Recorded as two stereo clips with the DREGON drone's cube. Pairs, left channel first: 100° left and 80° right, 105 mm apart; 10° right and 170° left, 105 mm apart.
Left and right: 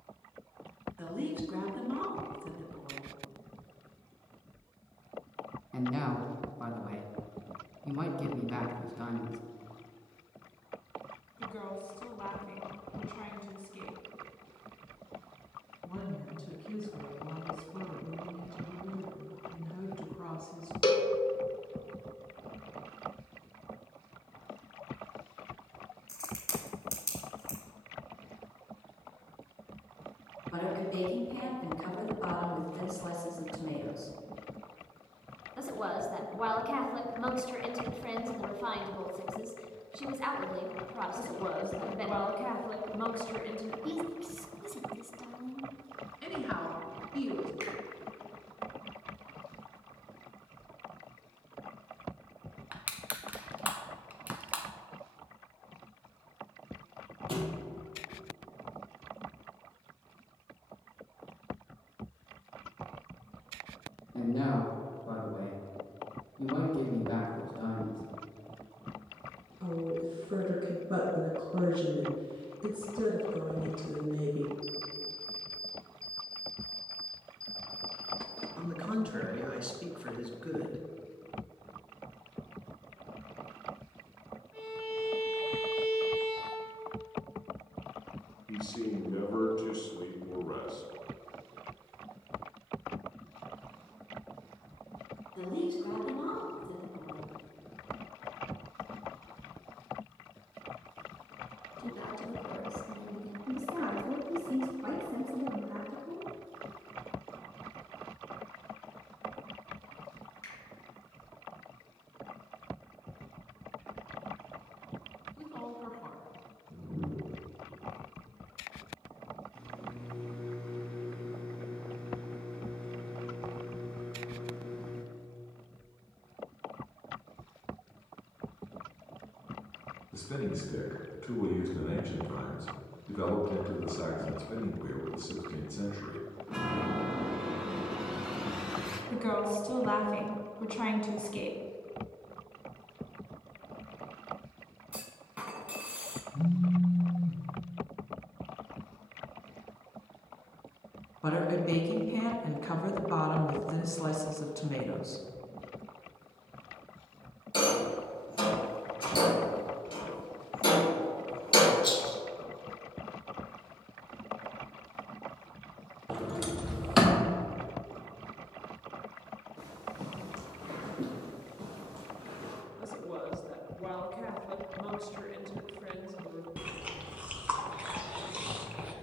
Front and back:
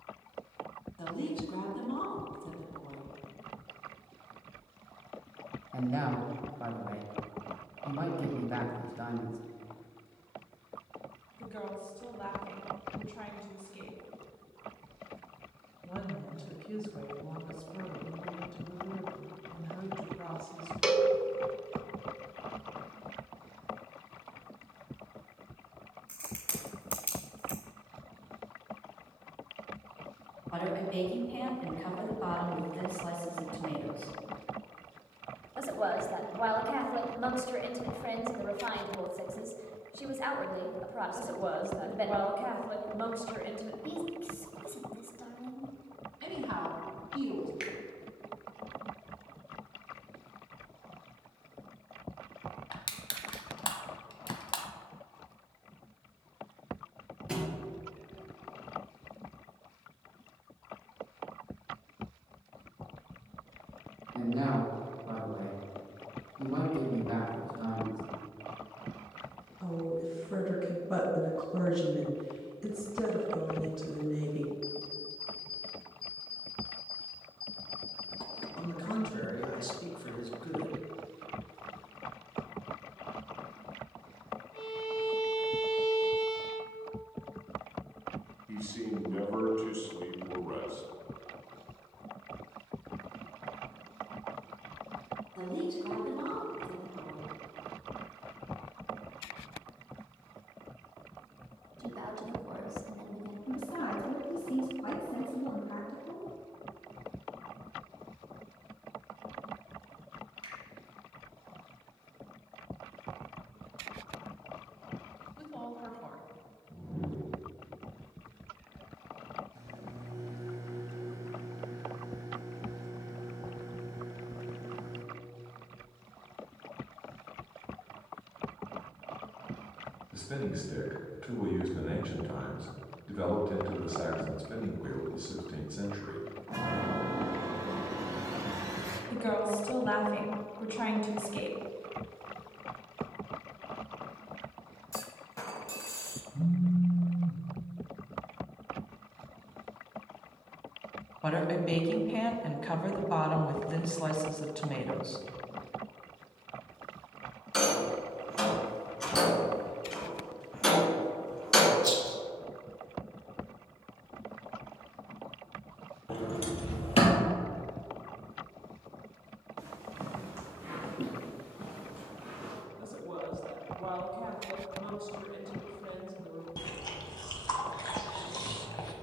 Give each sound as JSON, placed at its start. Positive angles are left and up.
{"t": 1.0, "sound": "a woman speaking", "azimuth_deg": -10, "distance_m": 2.0}
{"t": 5.7, "sound": "a man speaking", "azimuth_deg": -165, "distance_m": 1.2}
{"t": 11.4, "sound": "a woman speaking", "azimuth_deg": 45, "distance_m": 1.1}
{"t": 15.8, "sound": "a woman speaking", "azimuth_deg": 50, "distance_m": 1.2}
{"t": 20.8, "sound": "a cowbell", "azimuth_deg": 85, "distance_m": 0.7}
{"t": 26.1, "sound": "a crack", "azimuth_deg": 55, "distance_m": 2.0}
{"t": 30.5, "sound": "a woman speaking", "azimuth_deg": 55, "distance_m": 2.5}
{"t": 35.6, "sound": "a woman speaking", "azimuth_deg": -150, "distance_m": 1.1}
{"t": 41.1, "sound": "a woman speaking", "azimuth_deg": 145, "distance_m": 1.2}
{"t": 43.8, "sound": "a woman speaking", "azimuth_deg": 5, "distance_m": 1.0}
{"t": 46.2, "sound": "a woman speaking", "azimuth_deg": -175, "distance_m": 2.0}
{"t": 47.6, "sound": "a finger snap", "azimuth_deg": -115, "distance_m": 1.6}
{"t": 52.7, "sound": "crushing", "azimuth_deg": -10, "distance_m": 0.8}
{"t": 57.3, "sound": "a thud", "azimuth_deg": -110, "distance_m": 2.5}
{"t": 64.1, "sound": "a man speaking", "azimuth_deg": 135, "distance_m": 2.5}
{"t": 69.6, "sound": "a woman speaking", "azimuth_deg": -110, "distance_m": 1.8}
{"t": 74.6, "sound": "an alarm clock", "azimuth_deg": 20, "distance_m": 0.9}
{"t": 78.6, "sound": "a man speaking", "azimuth_deg": -5, "distance_m": 1.9}
{"t": 84.5, "sound": "a violin", "azimuth_deg": 0, "distance_m": 3.0}
{"t": 88.5, "sound": "a man speaking", "azimuth_deg": 115, "distance_m": 1.4}
{"t": 95.3, "sound": "a woman speaking", "azimuth_deg": 135, "distance_m": 2.5}
{"t": 101.8, "sound": "a woman speaking", "azimuth_deg": 135, "distance_m": 1.9}
{"t": 103.5, "sound": "a woman speaking", "azimuth_deg": -25, "distance_m": 2.5}
{"t": 110.4, "sound": "a finger snap", "azimuth_deg": 150, "distance_m": 2.0}
{"t": 115.4, "sound": "a woman speaking", "azimuth_deg": 55, "distance_m": 1.2}
{"t": 116.7, "sound": "a whoosh", "azimuth_deg": -80, "distance_m": 1.5}
{"t": 119.5, "sound": "a microwave", "azimuth_deg": 170, "distance_m": 0.8}
{"t": 130.1, "sound": "a man speaking", "azimuth_deg": 110, "distance_m": 1.4}
{"t": 136.5, "sound": "a chime", "azimuth_deg": -155, "distance_m": 1.3}
{"t": 139.1, "sound": "a woman speaking", "azimuth_deg": 35, "distance_m": 1.2}
{"t": 144.9, "sound": "a clunk", "azimuth_deg": -20, "distance_m": 1.0}
{"t": 146.3, "sound": "a phone buzzing", "azimuth_deg": 55, "distance_m": 2.5}
{"t": 151.2, "sound": "a woman speaking", "azimuth_deg": 65, "distance_m": 1.3}
{"t": 157.5, "sound": "a rattle", "azimuth_deg": 75, "distance_m": 2.0}
{"t": 161.8, "sound": "a rattle", "azimuth_deg": 125, "distance_m": 2.5}
{"t": 166.1, "sound": "a sliding door", "azimuth_deg": 10, "distance_m": 1.7}
{"t": 169.6, "sound": "footsteps", "azimuth_deg": -130, "distance_m": 3.0}
{"t": 172.8, "sound": "a woman speaking", "azimuth_deg": -170, "distance_m": 2.0}
{"t": 176.6, "sound": "chewing", "azimuth_deg": -10, "distance_m": 1.2}